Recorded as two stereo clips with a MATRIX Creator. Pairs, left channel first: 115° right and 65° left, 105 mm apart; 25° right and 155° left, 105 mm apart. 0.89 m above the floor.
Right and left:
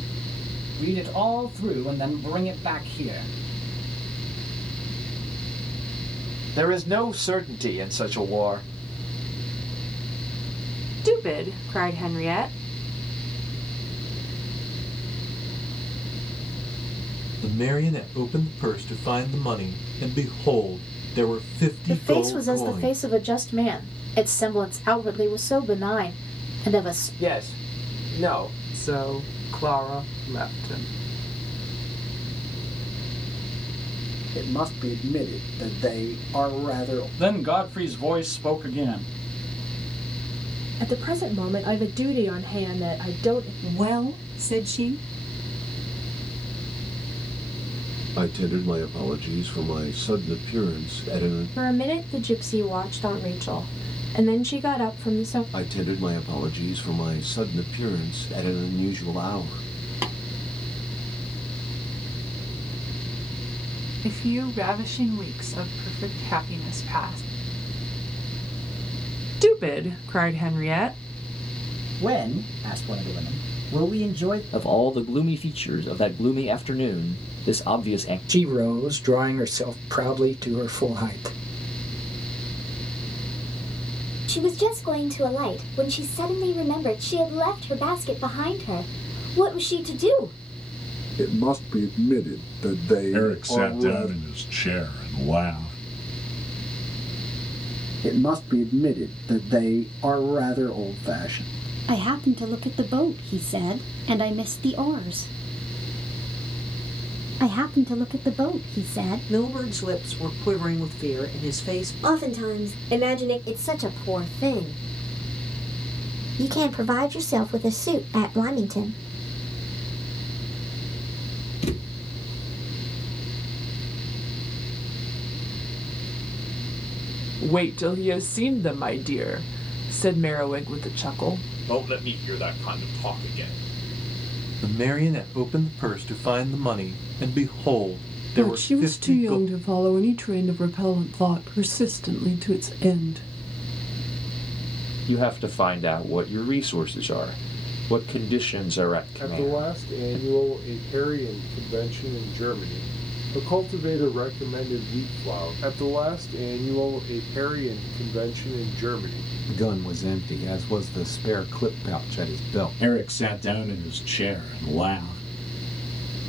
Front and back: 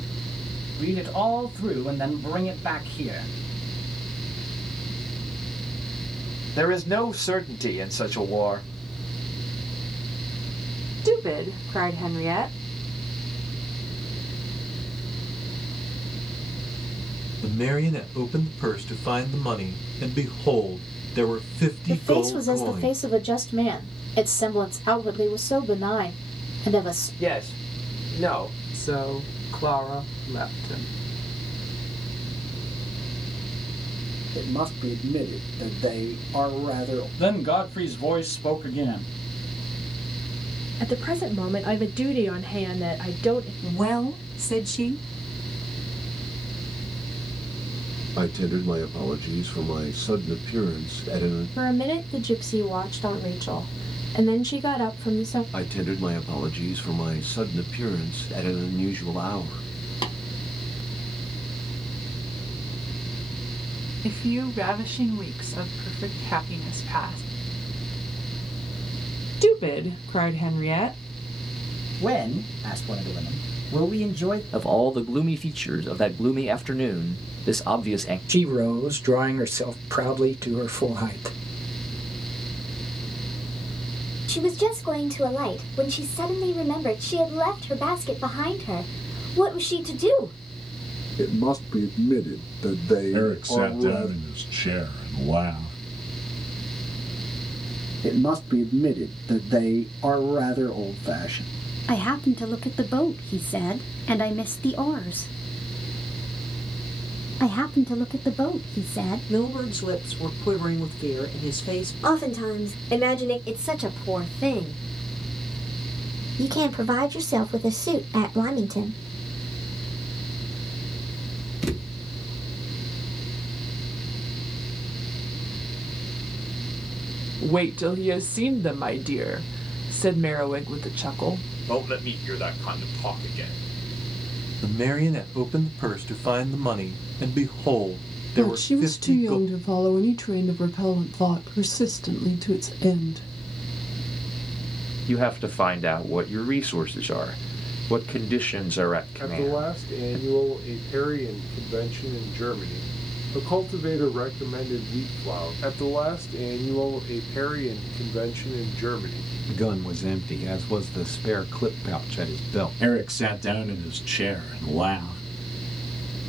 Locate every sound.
0.8 s a man speaking: 80° left, 0.9 m
6.6 s a man speaking: 30° left, 0.9 m
11.1 s a woman speaking: 150° left, 0.8 m
17.4 s a man speaking: 110° right, 1.4 m
21.9 s a woman speaking: 40° right, 1.3 m
27.2 s a man speaking: 100° right, 1.2 m
28.7 s a woman speaking: 40° right, 1.3 m
34.4 s a man speaking: 175° right, 0.8 m
37.2 s a man speaking: 15° right, 1.0 m
40.8 s a woman speaking: 85° left, 0.8 m
43.6 s a woman speaking: 65° left, 1.2 m
48.2 s a man speaking: 105° left, 0.7 m
51.6 s a woman speaking: 60° right, 1.0 m
55.5 s a man speaking: 95° right, 0.7 m
60.0 s tapping: 5° left, 0.7 m
64.0 s a woman speaking: 100° left, 0.9 m
69.4 s a woman speaking: 20° right, 0.7 m
72.0 s a man speaking: 65° left, 1.2 m
74.5 s a man speaking: 110° right, 0.5 m
78.3 s a man speaking: 105° left, 0.8 m
84.3 s a woman speaking: 100° right, 1.3 m
91.2 s a man speaking: 60° right, 0.6 m
93.1 s a man speaking: 155° left, 1.2 m
98.0 s a man speaking: 105° left, 0.9 m
101.9 s a woman speaking: 50° left, 0.6 m
107.4 s a woman speaking: 25° left, 0.5 m
109.3 s a woman speaking: 25° right, 0.9 m
112.0 s a woman speaking: 50° left, 0.9 m
113.5 s a woman speaking: 130° right, 0.7 m
116.4 s a woman speaking: 115° left, 0.7 m
121.6 s a thud: 115° right, 0.7 m
127.4 s a woman speaking: 160° right, 0.6 m
131.7 s a man speaking: 90° right, 1.2 m
134.6 s a man speaking: 120° left, 0.6 m
138.4 s a woman speaking: 10° left, 0.6 m
145.1 s a man speaking: 95° right, 0.6 m
149.2 s a man speaking: 105° right, 1.3 m
155.6 s a man speaking: 35° left, 0.7 m
159.5 s a man speaking: 100° right, 0.5 m
162.8 s a man speaking: 115° right, 1.1 m